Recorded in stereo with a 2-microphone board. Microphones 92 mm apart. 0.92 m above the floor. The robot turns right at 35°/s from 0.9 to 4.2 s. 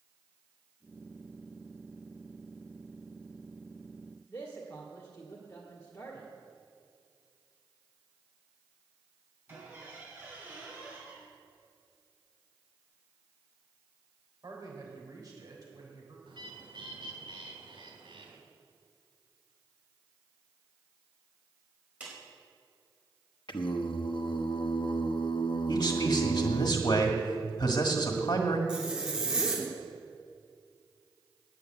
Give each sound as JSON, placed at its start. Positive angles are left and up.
{"t": 4.3, "sound": "a man speaking", "side_deg": 25, "distance_m": 1.9}
{"t": 9.5, "sound": "a squeak", "side_deg": -25, "distance_m": 4.0}
{"t": 14.4, "sound": "a man speaking", "side_deg": -45, "distance_m": 3.5}
{"t": 16.3, "sound": "a bird", "side_deg": -70, "distance_m": 3.5}
{"t": 22.0, "sound": "a clap", "side_deg": -15, "distance_m": 4.5}
{"t": 23.5, "sound": "singing", "side_deg": 60, "distance_m": 0.9}
{"t": 25.7, "sound": "a man speaking", "side_deg": 50, "distance_m": 1.7}
{"t": 28.7, "sound": "a zipper", "side_deg": -10, "distance_m": 2.0}